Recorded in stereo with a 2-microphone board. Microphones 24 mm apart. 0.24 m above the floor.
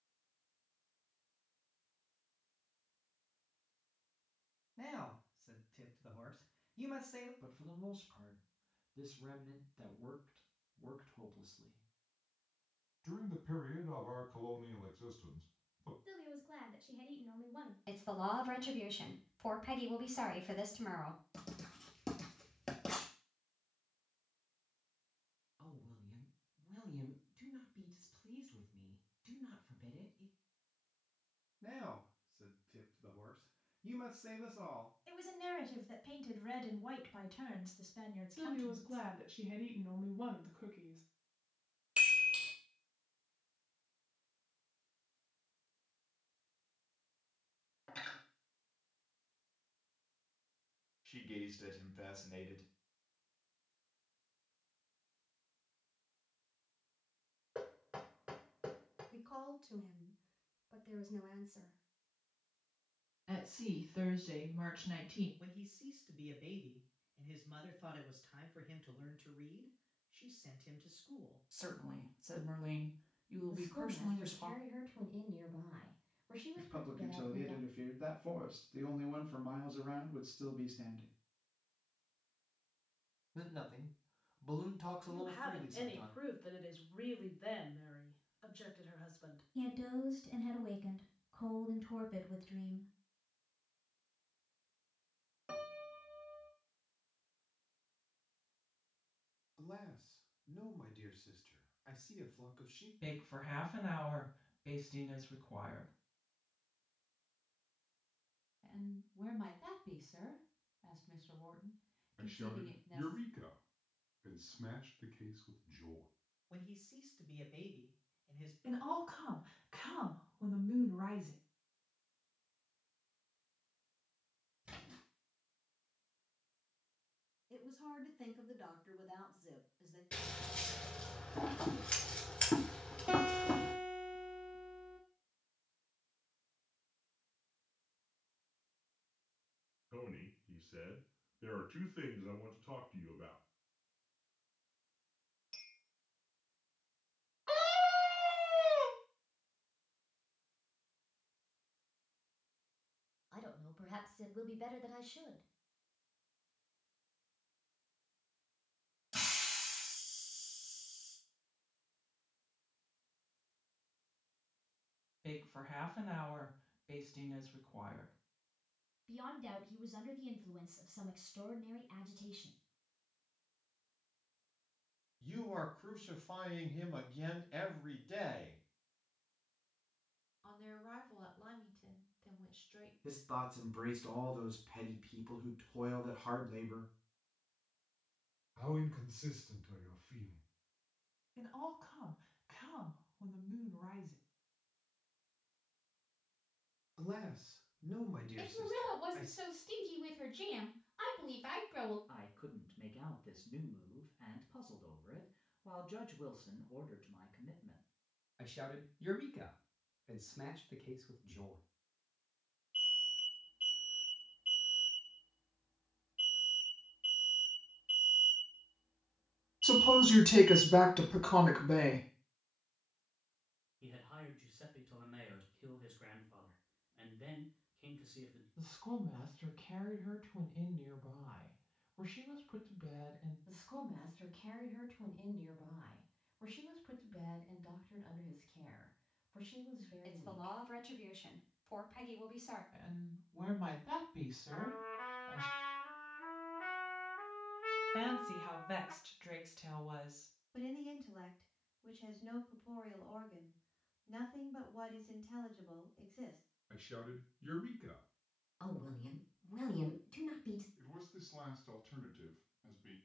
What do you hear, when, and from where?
4.8 s a man speaking: 10° left (ahead or behind), 1.5 m
7.4 s a man speaking: 50° right (ahead or behind), 2 m
13.0 s a man speaking: 15° right (ahead or behind), 2.0 m
16.1 s a woman speaking: 65° right (ahead or behind), 3 m
17.9 s a woman speaking: 5° left (ahead or behind), 1.3 m
21.3 s writing: 20° left (ahead or behind), 0.9 m
25.6 s a woman speaking: 65° right (ahead or behind), 3 m
31.6 s a man speaking: 65° right (ahead or behind), 2.5 m
35.1 s a woman speaking: 20° left (ahead or behind), 1.9 m
38.3 s a woman speaking: 65° right (ahead or behind), 3 m
42.0 s a chime: 65° right (ahead or behind), 1.2 m
47.9 s cutlery clinking: 70° left (ahead or behind), 1.7 m
51.0 s a man speaking: 15° left (ahead or behind), 1.1 m
57.5 s knocking: 65° right (ahead or behind), 3 m
59.1 s a woman speaking: 30° right (ahead or behind), 1.3 m
63.3 s a woman speaking: 55° right (ahead or behind), 3 m
65.4 s a man speaking: 65° right (ahead or behind), 3 m
71.5 s a woman speaking: 35° right (ahead or behind), 1.1 m
73.5 s a woman speaking: 70° right (ahead or behind), 3 m
76.6 s a man speaking: 70° right (ahead or behind), 3.5 m
83.3 s a man speaking: 35° right (ahead or behind), 1.3 m
85.1 s a woman speaking: 60° left (ahead or behind), 2.5 m
89.5 s a woman speaking: 5° left (ahead or behind), 1.3 m
95.5 s a piano: 70° right (ahead or behind), 0.5 m
99.6 s a man speaking: 35° left (ahead or behind), 1.8 m
103.0 s a woman speaking: 10° left (ahead or behind), 1.5 m
108.6 s a woman speaking: centre (ahead or behind), 1.1 m
112.2 s a man speaking: 65° right (ahead or behind), 3 m
116.5 s a man speaking: 35° left (ahead or behind), 1.6 m
118.6 s a woman speaking: 65° right (ahead or behind), 3 m
124.7 s a splash: 80° right, 3.5 m
127.5 s a woman speaking: 40° right (ahead or behind), 1.5 m
130.1 s scissors: 70° left (ahead or behind), 1.3 m
133.1 s a guitar: 70° right (ahead or behind), 1.8 m
139.9 s a man speaking: 65° right (ahead or behind), 3 m
145.5 s a clink: 30° left (ahead or behind), 1.1 m
147.5 s a scream: 55° right (ahead or behind), 3 m
153.3 s a woman speaking: 15° left (ahead or behind), 0.9 m
159.1 s a hiss: centre (ahead or behind), 1.1 m
165.2 s a woman speaking: 15° left (ahead or behind), 1.3 m
169.1 s a woman speaking: 40° right (ahead or behind), 1.7 m
175.2 s a man speaking: 20° left (ahead or behind), 0.9 m
180.4 s a woman speaking: 60° left (ahead or behind), 3 m
183.0 s a man speaking: 55° right (ahead or behind), 2.5 m
188.6 s a man speaking: 50° right (ahead or behind), 2.5 m
191.4 s a woman speaking: 5° right (ahead or behind), 1.2 m
197.0 s a man speaking: 55° right (ahead or behind), 1.7 m
198.4 s a woman speaking: centre (ahead or behind), 1.0 m
202.1 s a man speaking: 55° left (ahead or behind), 2.5 m
208.4 s a man speaking: centre (ahead or behind), 1.0 m
212.7 s an alarm: 65° right (ahead or behind), 2.5 m
219.6 s a woman speaking: 40° left (ahead or behind), 1.3 m
223.8 s a man speaking: 60° right (ahead or behind), 2 m
228.6 s a woman speaking: 50° left (ahead or behind), 2.5 m
233.5 s a woman speaking: 25° left (ahead or behind), 1.7 m
240.0 s a woman speaking: 35° left (ahead or behind), 1.4 m
242.7 s a woman speaking: 35° right (ahead or behind), 1.8 m
244.5 s a trumpet: 75° left (ahead or behind), 1.3 m
247.9 s a woman speaking: 10° right (ahead or behind), 1.1 m
250.5 s a woman speaking: 50° left (ahead or behind), 3 m
256.7 s a man speaking: 55° right (ahead or behind), 2 m
258.6 s a woman speaking: 55° left (ahead or behind), 1.9 m
260.8 s a man speaking: 10° right (ahead or behind), 1.4 m